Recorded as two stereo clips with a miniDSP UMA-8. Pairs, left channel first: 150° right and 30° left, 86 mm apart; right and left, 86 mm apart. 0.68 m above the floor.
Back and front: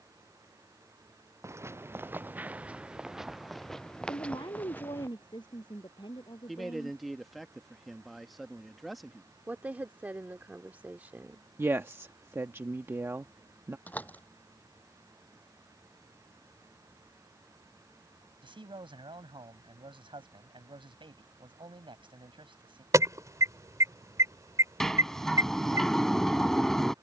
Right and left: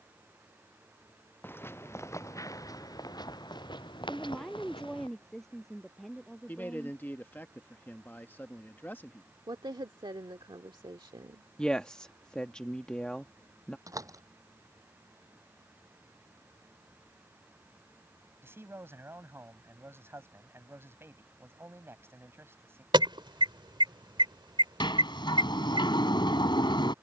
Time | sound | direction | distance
1.4 | footsteps | 25° right | ?
4.1 | a woman speaking | 175° right | ?
6.5 | a man speaking | 60° right | ?
9.5 | a woman speaking | 100° left | ?
11.6 | a woman speaking | 15° right | ?
13.9 | a door slam | 140° left | ?
18.4 | a man speaking | 30° left | ?
22.9 | an alarm | 80° left | ?
24.8 | a sliding door | 65° right | ?